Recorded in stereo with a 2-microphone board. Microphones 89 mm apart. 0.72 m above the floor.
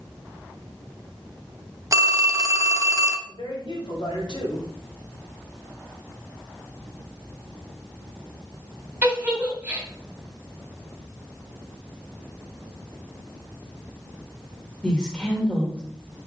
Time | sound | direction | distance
1.9 | a phone ringing | 40° right (ahead or behind) | 0.7 m
3.3 | a man speaking | 70° left (ahead or behind) | 4.5 m
9.0 | a giggle | 15° right (ahead or behind) | 2.5 m
14.8 | a woman speaking | 10° left (ahead or behind) | 3 m